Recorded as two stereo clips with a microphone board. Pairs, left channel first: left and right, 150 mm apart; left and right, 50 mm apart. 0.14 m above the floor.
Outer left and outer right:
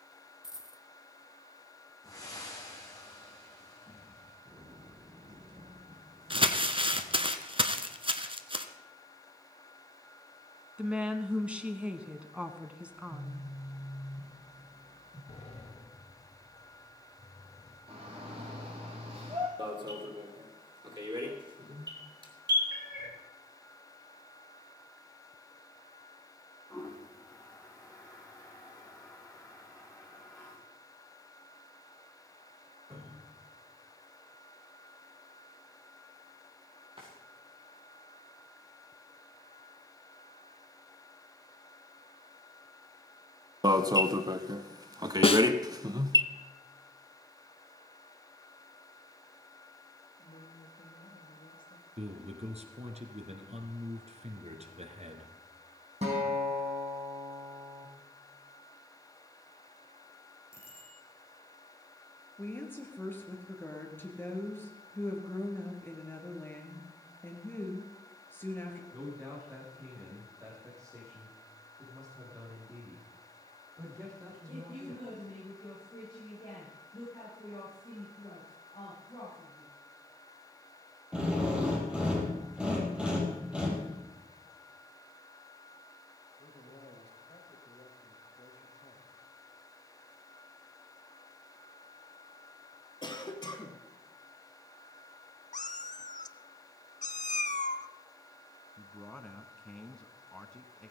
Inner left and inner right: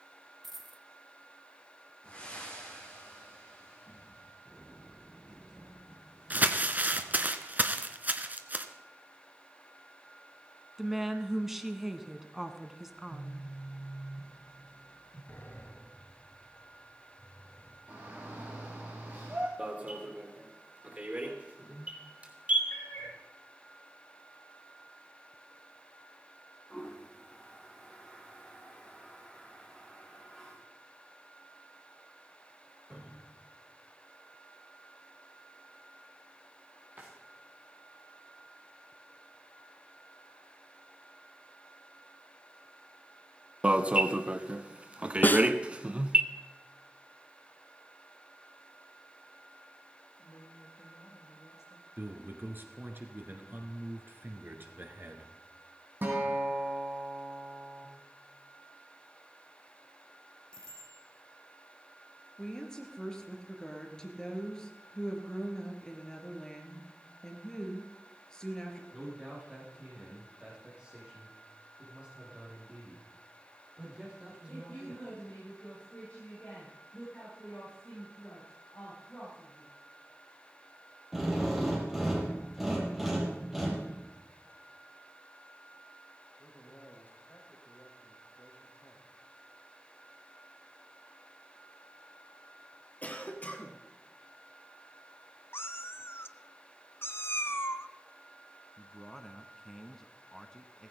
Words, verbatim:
The man whom she hated offered his arm. Okay, you ready? Mm-hmm. Oh, it's all the back there. Okay, you ready? Mm-hmm. Bill Wiggums pointed with an unmoved finger to the head. We answer first with regard to those who have grown up in another land, and who, soon after... No doubt that Canaan, that vexation, it must have done indeed. But yet that was not it. If you heard me with your screeching again, look out for your skin throat. I'll throttle you. Brought out Cain's Arctic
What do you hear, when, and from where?
0.4 s a dropped coin: 5° right (ahead or behind), 0.8 m
2.0 s breathing: 20° left (ahead or behind), 3 m
4.5 s footsteps: 30° right (ahead or behind), 5.5 m; by 7.3 s 15° right (ahead or behind), 6 m
6.3 s crumpling: 35° right (ahead or behind), 1.0 m
10.8 s a woman speaking: 10° right (ahead or behind), 1.1 m
12.9 s a phone buzzing: centre (ahead or behind), 9 m
15.3 s a sliding door: 45° left (ahead or behind), 1.9 m
17.9 s a shout: 40° right (ahead or behind), 2 m
19.6 s an alarm: 30° right (ahead or behind), 2.5 m
22.7 s a cat meowing: 65° left (ahead or behind), 9 m
26.7 s a toilet flushing: 10° left (ahead or behind), 4.5 m
32.9 s a cupboard door: 20° right (ahead or behind), 10 m
37.0 s a drawer: 35° right (ahead or behind), 5.5 m
43.6 s an alarm: 25° right (ahead or behind), 0.8 m
45.2 s a snare drum: 40° left (ahead or behind), 0.5 m
50.2 s a woman speaking: 70° left (ahead or behind), 5 m
52.0 s a man speaking: 45° right (ahead or behind), 2 m
56.0 s a guitar: 45° right (ahead or behind), 4.5 m
60.5 s a bicycle bell: 15° left (ahead or behind), 4 m
62.4 s a woman speaking: 15° left (ahead or behind), 3 m
68.9 s a man speaking: 20° right (ahead or behind), 6 m
74.5 s a woman speaking: 30° left (ahead or behind), 9.5 m
81.1 s a drill: 5° right (ahead or behind), 4.5 m
86.4 s a man speaking: 40° left (ahead or behind), 5.5 m
93.0 s a cough: 30° left (ahead or behind), 1.6 m
95.5 s a cat meowing: 55° left (ahead or behind), 0.7 m
98.8 s a man speaking: 5° left (ahead or behind), 1.1 m